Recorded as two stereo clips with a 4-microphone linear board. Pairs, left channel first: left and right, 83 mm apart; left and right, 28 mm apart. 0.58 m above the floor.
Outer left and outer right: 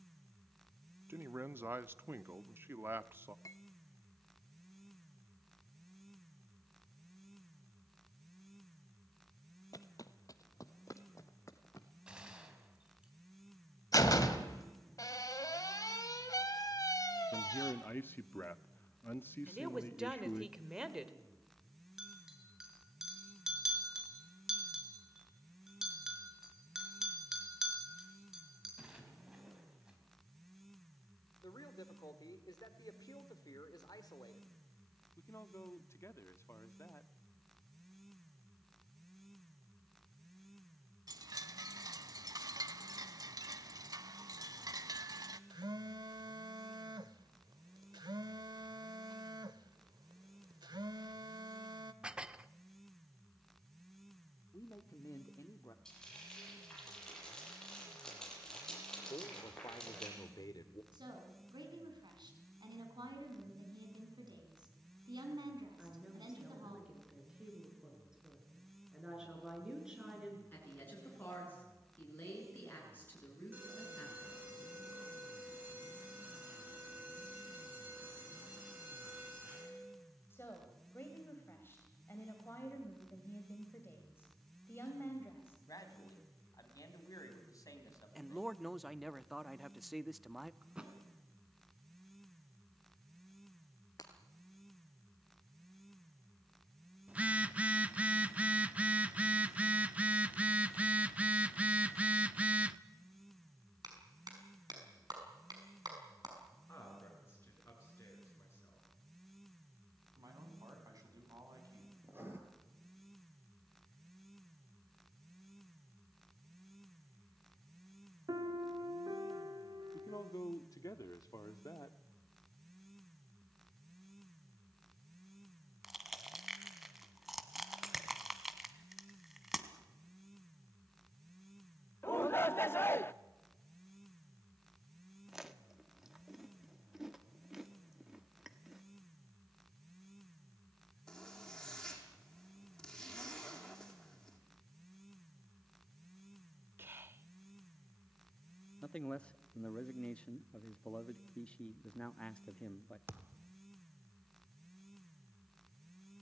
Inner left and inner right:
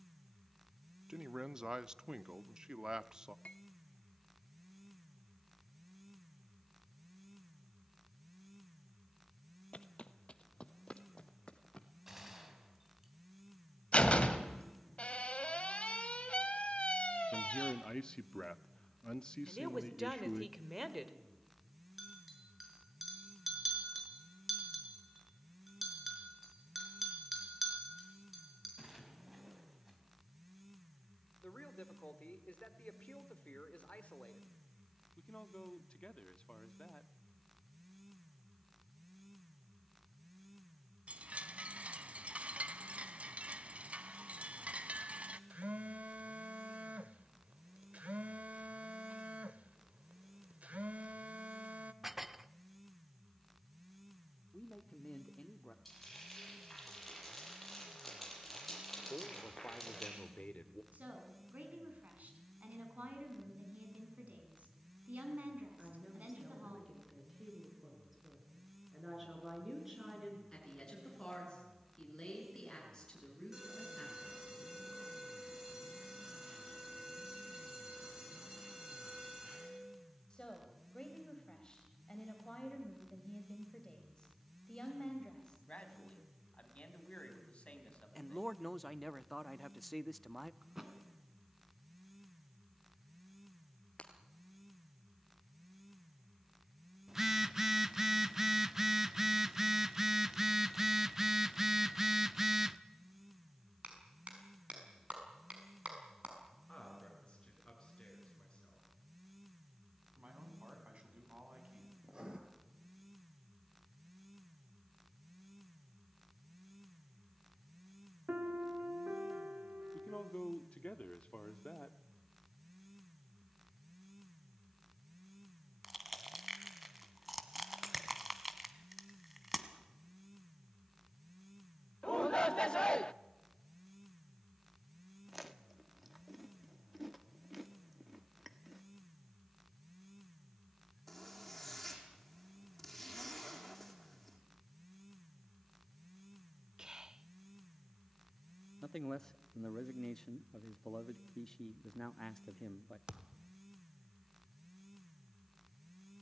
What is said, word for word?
Jenny Wren's eyes twinkled, and she laughed softly. From here an icy breath, unceasingly. And it was done issuing... as he commanded. The real difficulty is that the appeal to fear is isolated. We can all go together as far as that. We may commend any brother. Four or five of them obeyed it. So, greatly refreshed, and in a quieter mood than he had been for days, the young man dressed and entered the hall. Elegant Cantillian clothes for them, and I shall buy new china. At the edge of the forest, he laid the axe to the root of an apple. So, greatly refreshed, and in a quieter mood than he had been for days, the young man dressed. Gradually, I began to weary with the sameness of it. And Lord knows I never thought I'd have to say this to my... I'll breakfast upstairs myself. For my own part, I shall do all I can. We can all go together as far as that. Nothing less than the resignation of his beloved Clichy was now asked of him, but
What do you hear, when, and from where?
1.1 s a man speaking: 30° right (ahead or behind), 0.7 m
3.5 s cutlery clinking: 50° left (ahead or behind), 0.7 m
9.7 s footsteps: 50° left (ahead or behind), 0.8 m; by 11.9 s 40° left (ahead or behind), 2.0 m
12.1 s a gunshot: 15° right (ahead or behind), 2.5 m
13.9 s a door slam: 50° left (ahead or behind), 1.9 m
17.3 s a man speaking: 30° left (ahead or behind), 0.7 m
19.5 s a woman speaking: 10° right (ahead or behind), 1.7 m
22.0 s a clink: 5° right (ahead or behind), 5.5 m
28.8 s a splash: 10° right (ahead or behind), 5 m
31.4 s a man speaking: 60° left (ahead or behind), 2 m
35.2 s a man speaking: 35° left (ahead or behind), 0.8 m
41.1 s a chime: 55° right (ahead or behind), 1.0 m
45.5 s a phone buzzing: 65° right (ahead or behind), 0.8 m
52.0 s dishes clattering: 10° right (ahead or behind), 0.8 m
54.5 s a man speaking: 45° left (ahead or behind), 1.1 m
55.9 s frying: 10° left (ahead or behind), 8.5 m
59.1 s a man speaking: 60° left (ahead or behind), 1.8 m
60.9 s a woman speaking: 75° right (ahead or behind), 5 m
65.8 s a woman speaking: 10° right (ahead or behind), 7.5 m
70.5 s a woman speaking: 25° left (ahead or behind), 9.5 m
73.5 s an alarm: 25° right (ahead or behind), 7 m
80.3 s a woman speaking: 30° left (ahead or behind), 3 m
85.7 s a man speaking: 50° left (ahead or behind), 4 m
88.2 s a man speaking: centre (ahead or behind), 0.6 m
90.6 s a thud: 15° right (ahead or behind), 3 m
94.0 s breaking glass: 50° left (ahead or behind), 2.5 m
97.1 s a phone buzzing: 20° right (ahead or behind), 0.8 m
103.8 s a clap: 60° right (ahead or behind), 6 m
106.7 s a man speaking: 30° left (ahead or behind), 9.5 m
110.2 s a man speaking: 50° right (ahead or behind), 6 m
112.0 s writing: 30° right (ahead or behind), 4 m
118.3 s a piano: 60° right (ahead or behind), 1.6 m
119.9 s a man speaking: 50° left (ahead or behind), 0.9 m
125.8 s crushing: 5° right (ahead or behind), 1.8 m
132.0 s a shout: 30° left (ahead or behind), 0.6 m
135.3 s chewing: 5° right (ahead or behind), 1.3 m
141.1 s a zipper: 5° left (ahead or behind), 4.5 m
146.8 s whispering: 30° right (ahead or behind), 0.7 m
148.8 s a man speaking: 15° left (ahead or behind), 0.6 m
153.1 s a thud: 30° right (ahead or behind), 0.7 m